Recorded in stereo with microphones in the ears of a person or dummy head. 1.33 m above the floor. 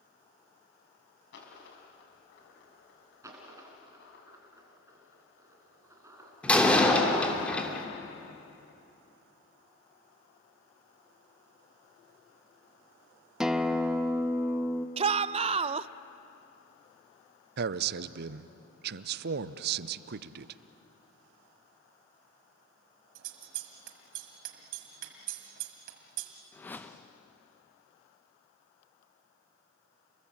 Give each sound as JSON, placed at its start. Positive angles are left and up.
{"t": 1.3, "sound": "a dropped coin", "side_deg": 75, "distance_m": 4.5}
{"t": 3.2, "sound": "a dropped coin", "side_deg": -15, "distance_m": 2.5}
{"t": 6.4, "sound": "a door slam", "side_deg": 10, "distance_m": 3.0}
{"t": 13.4, "sound": "a guitar", "side_deg": -5, "distance_m": 1.0}
{"t": 15.0, "sound": "a shout", "side_deg": -35, "distance_m": 0.6}
{"t": 17.6, "sound": "a man speaking", "side_deg": -60, "distance_m": 0.6}
{"t": 23.1, "sound": "scissors", "side_deg": -50, "distance_m": 1.6}
{"t": 26.5, "sound": "a whoosh", "side_deg": 15, "distance_m": 0.8}